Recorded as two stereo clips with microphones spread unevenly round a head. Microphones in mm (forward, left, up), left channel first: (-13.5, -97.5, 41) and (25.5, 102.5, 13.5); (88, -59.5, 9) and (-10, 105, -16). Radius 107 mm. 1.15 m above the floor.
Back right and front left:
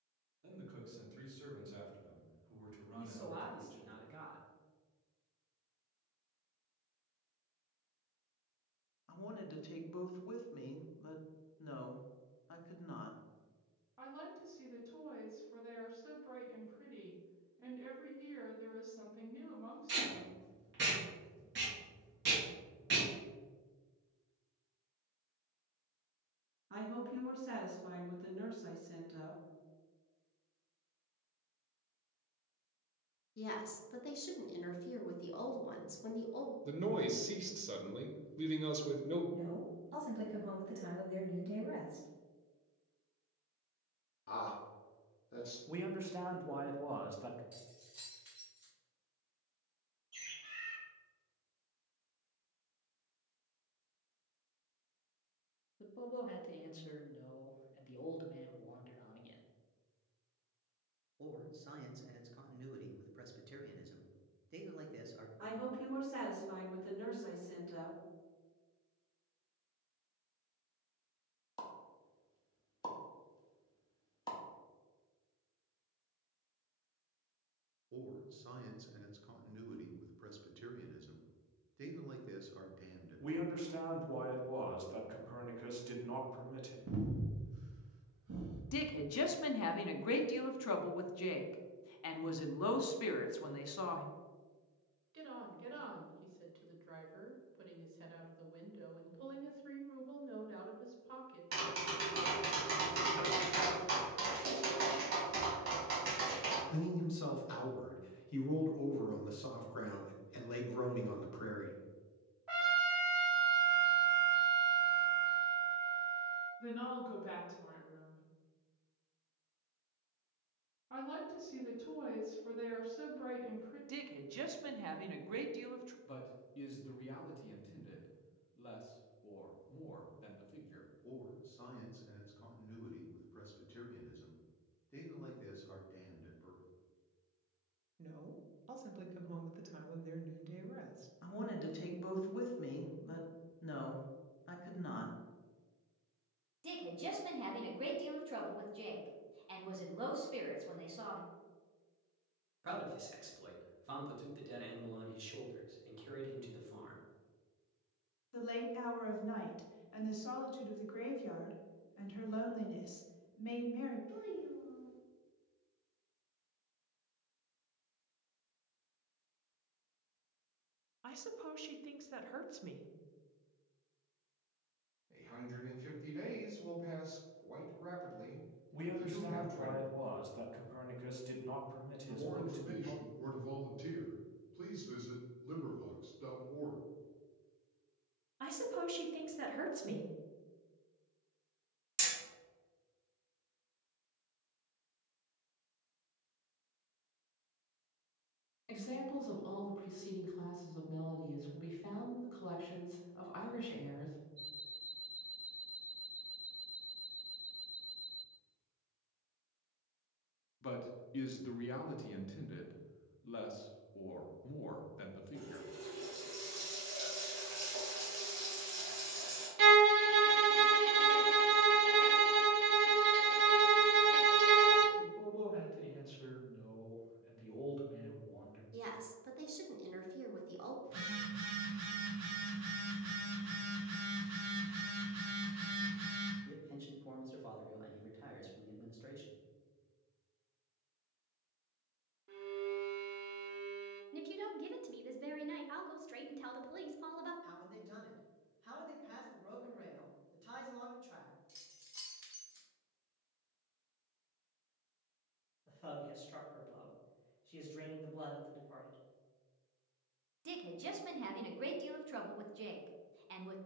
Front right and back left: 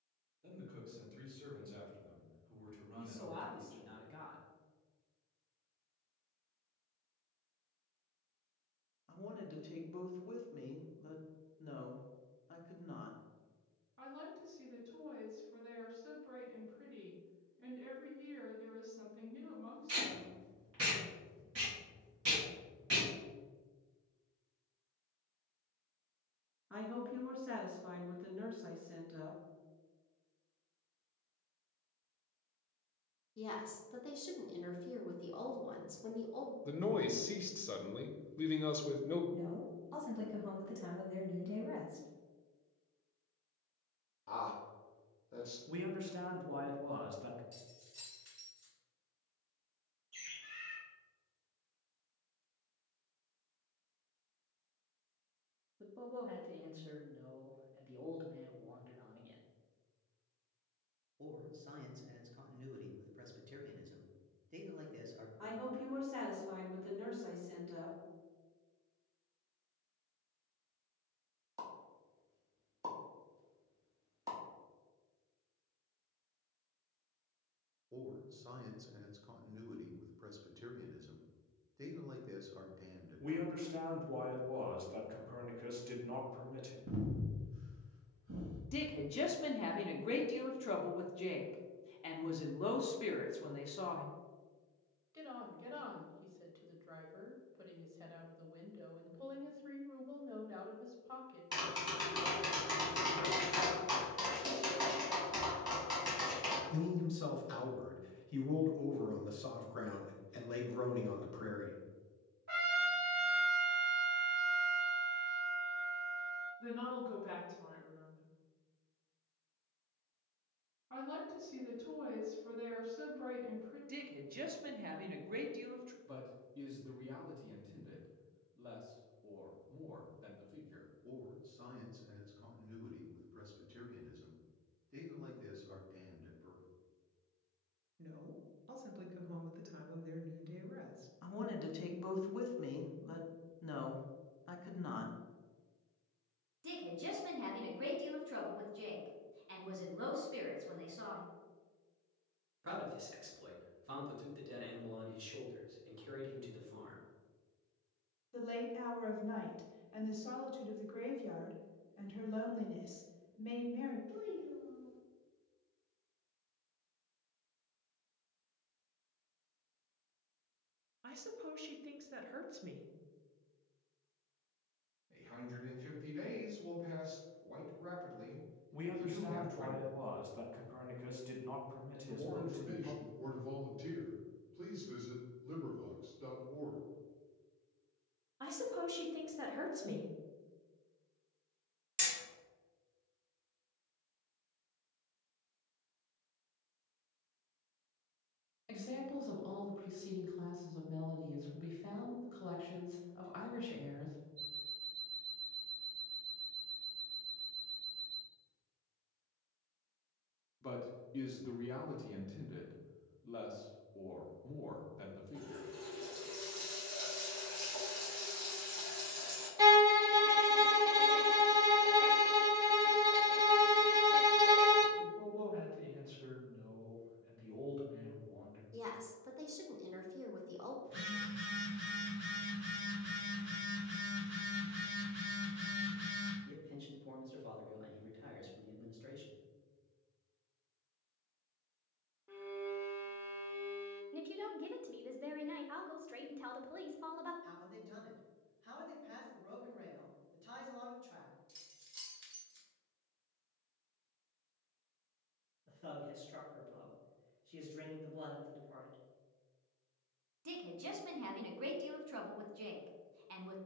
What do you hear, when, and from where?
0.4 s a man speaking: 80° left, 1.6 m
3.0 s a man speaking: 40° left, 1.1 m
9.1 s a woman speaking: 120° right, 0.6 m
14.0 s a woman speaking: 155° left, 1.5 m
19.9 s tape being pulled: 120° left, 1.6 m
26.7 s a woman speaking: 40° left, 1.4 m
33.4 s a woman speaking: 125° right, 0.6 m
36.6 s a man speaking: 25° left, 0.6 m
39.3 s a woman speaking: 40° left, 1.2 m
44.3 s a man speaking: 105° right, 0.7 m
45.7 s a man speaking: 155° left, 0.5 m
47.5 s keys jangling: 165° left, 1.8 m
50.1 s a bird: 150° left, 1.7 m
55.8 s a man speaking: 160° right, 0.5 m
61.2 s a man speaking: 90° left, 0.8 m
65.4 s a woman speaking: 65° left, 1.7 m
71.6 s a pop: 175° right, 0.8 m
77.9 s a man speaking: 50° left, 0.7 m
83.2 s a man speaking: 80° left, 1.0 m
86.9 s breathing: 105° left, 0.9 m
88.7 s a woman speaking: 125° right, 0.5 m
95.1 s a woman speaking: 45° left, 1.0 m
101.5 s tapping: 55° left, 1.9 m
106.7 s a man speaking: 100° right, 0.9 m
112.5 s a trumpet: 160° left, 1.5 m
116.6 s a woman speaking: 155° right, 0.8 m
120.9 s a woman speaking: 130° left, 1.7 m
123.9 s a woman speaking: 75° left, 0.6 m
126.0 s a man speaking: 165° right, 0.7 m
131.0 s a man speaking: straight behind, 1.0 m
138.0 s a woman speaking: 120° left, 0.6 m
141.2 s a woman speaking: 65° right, 0.7 m
146.6 s a woman speaking: 135° left, 1.0 m
152.6 s a man speaking: 110° left, 1.3 m
158.3 s a woman speaking: 125° right, 0.8 m
164.1 s a child speaking: 80° left, 1.2 m
171.0 s a woman speaking: 80° left, 0.5 m
175.1 s a man speaking: 155° left, 1.5 m
178.7 s a man speaking: 40° left, 1.3 m
182.1 s a man speaking: 105° left, 1.9 m
188.4 s a woman speaking: 60° left, 0.8 m
192.0 s hammering: 90° left, 1.8 m
198.7 s a woman speaking: 120° right, 0.9 m
204.4 s an alarm clock: 155° left, 1.8 m
210.6 s a man speaking: 135° right, 0.6 m
215.3 s a running tap: 140° left, 1.4 m
219.6 s a violin: 45° left, 0.5 m
225.0 s a man speaking: 170° left, 1.5 m
228.7 s a woman speaking: 55° left, 0.8 m
230.8 s a phone buzzing: 90° left, 1.0 m
236.4 s a man speaking: 150° left, 1.1 m
242.3 s a violin: 45° left, 0.5 m
244.1 s a woman speaking: 45° left, 0.7 m
247.4 s a man speaking: 105° left, 1.8 m
251.5 s keys jangling: 160° left, 0.7 m
255.7 s a man speaking: 175° left, 2.0 m
260.4 s a woman speaking: 120° left, 0.7 m